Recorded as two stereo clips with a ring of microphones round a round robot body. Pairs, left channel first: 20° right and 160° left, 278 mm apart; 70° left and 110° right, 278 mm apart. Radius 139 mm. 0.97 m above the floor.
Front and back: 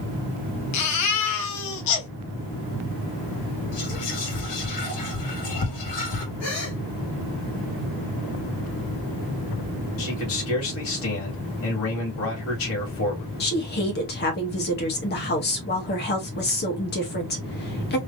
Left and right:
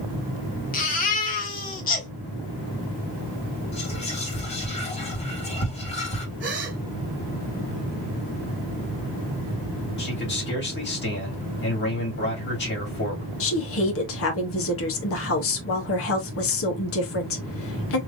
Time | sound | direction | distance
0.7 | a baby crying | 5° left | 1.0 m
3.7 | whispering | straight ahead | 2.0 m
6.4 | a gasp | 60° right | 1.9 m
10.0 | a man speaking | 15° left | 2 m
13.4 | a woman speaking | 30° left | 1.3 m